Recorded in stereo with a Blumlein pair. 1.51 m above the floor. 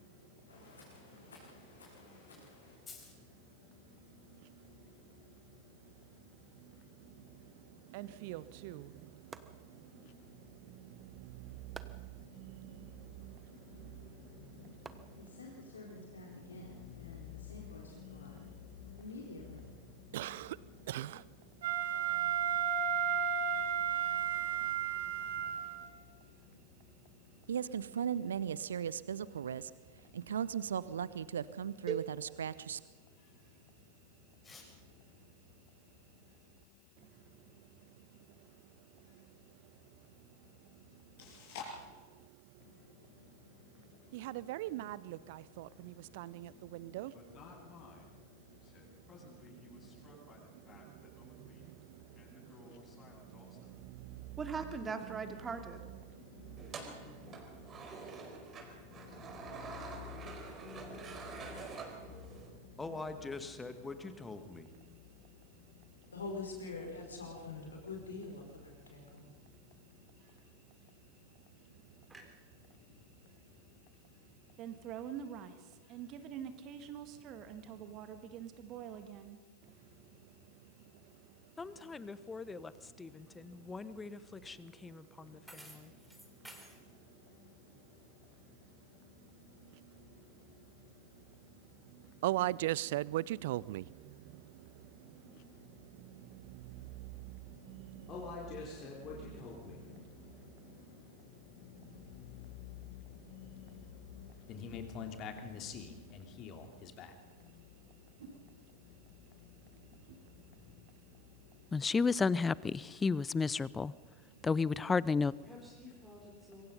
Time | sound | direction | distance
0.5 | footsteps | 70° left | 7 m
2.9 | a dropped coin | 20° left | 4 m
7.9 | a woman speaking | 50° right | 1.1 m
9.3 | chopping | 15° right | 1.3 m
15.2 | a woman speaking | 70° left | 3.5 m
20.1 | a cough | 55° right | 0.7 m
21.6 | a flute | 60° right | 4 m
27.5 | a woman speaking | 70° right | 0.7 m
31.9 | a cowbell | 25° right | 1.5 m
34.4 | tearing paper | 20° left | 6.5 m
41.2 | chewing | 50° left | 7 m
44.1 | a woman speaking | 50° right | 0.8 m
47.1 | a man speaking | 40° left | 9.5 m
49.1 | a man speaking | 20° left | 9.5 m
54.4 | a woman speaking | 15° right | 3 m
56.6 | keys jangling | 25° right | 4.5 m
62.8 | a man speaking | 15° left | 2 m
66.1 | a woman speaking | 70° left | 5.5 m
72.1 | a clunk | 5° right | 4 m
74.6 | a woman speaking | 35° right | 2 m
81.6 | a woman speaking | 15° left | 1.1 m
85.5 | keys jangling | straight ahead | 3.5 m
92.2 | a man speaking | 55° right | 0.5 m
98.1 | a man speaking | 35° left | 4.5 m
104.5 | a man speaking | 35° left | 3 m
108.2 | a whoosh | 60° right | 6.5 m
111.7 | a woman speaking | 15° left | 0.5 m
115.4 | a woman speaking | straight ahead | 4 m